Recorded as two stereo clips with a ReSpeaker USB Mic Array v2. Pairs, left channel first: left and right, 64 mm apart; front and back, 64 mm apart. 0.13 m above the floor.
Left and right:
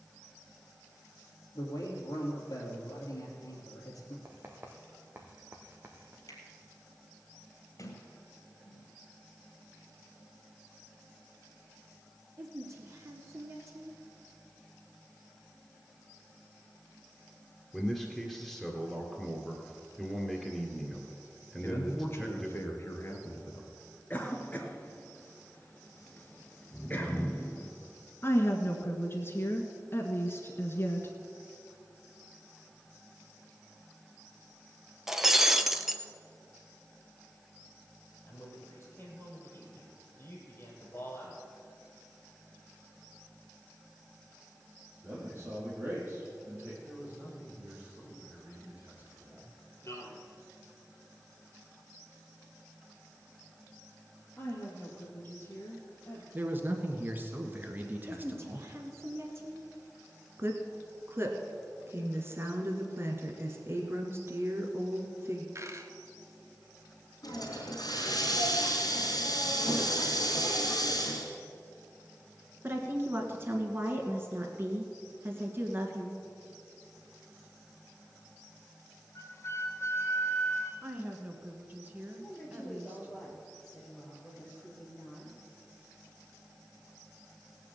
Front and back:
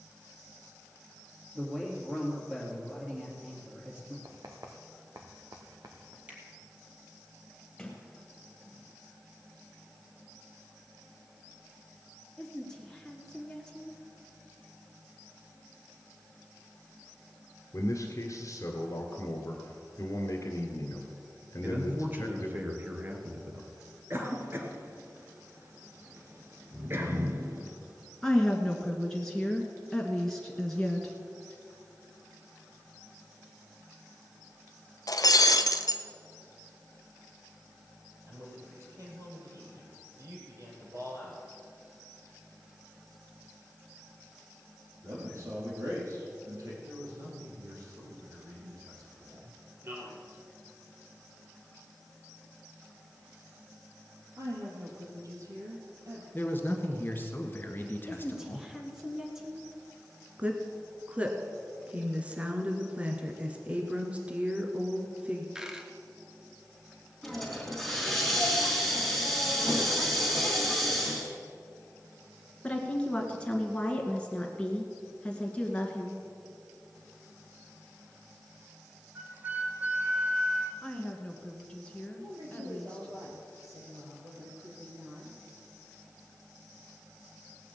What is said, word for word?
The wave roamed the bow, riding at anchor as he... Isn't he handsome, Yasin? When this case is settled, I'll come over, and we'll make an evening of it. And an unfortunate affair here happened to the doctor. I have no privileges here, at least, as yet. And when the priest came home in the evening, the youth began to bawl out. Then they saw the graves and take. There was nothing here so very detestable. Nothing. I have no privileges here. There was nothing here so very detestable. Clip, clip, came the sound of the planter as Abram's dear old fig. But I think you ought to tell me why it must not be, as I do love him. I have no privileges here, at least. All right, said Rob with an approving nod.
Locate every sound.
1.6 s a man speaking: 105° left, 2.5 m
4.2 s writing: 145° right, 1.7 m
6.3 s a finger snap: 115° left, 3 m
7.8 s a sliding door: 80° left, 2.5 m
12.4 s a woman speaking: 75° right, 2.5 m
17.7 s a man speaking: 5° right, 1.7 m
21.6 s a man speaking: 130° left, 2.0 m
24.1 s a cough: 145° left, 2 m
28.2 s a woman speaking: 80° left, 1.4 m
35.1 s breaking glass: 5° right, 0.7 m
38.3 s a man speaking: 145° left, 4 m
45.0 s a man speaking: 145° right, 5 m
46.8 s a man speaking: 155° right, 5.5 m
49.8 s a man speaking: 130° left, 3.5 m
54.4 s a woman speaking: 150° left, 3.5 m
56.3 s a man speaking: 45° right, 1.6 m
58.1 s a woman speaking: 100° right, 1.9 m
60.4 s a woman speaking: 115° right, 1.5 m
65.5 s a dropped coin: 105° right, 1.0 m
67.2 s a hiss: 90° left, 3.5 m
72.6 s a woman speaking: 60° right, 1.9 m
79.2 s a flute: 125° left, 1.4 m
80.8 s a woman speaking: 55° right, 1.5 m
82.2 s a woman speaking: 170° left, 3.5 m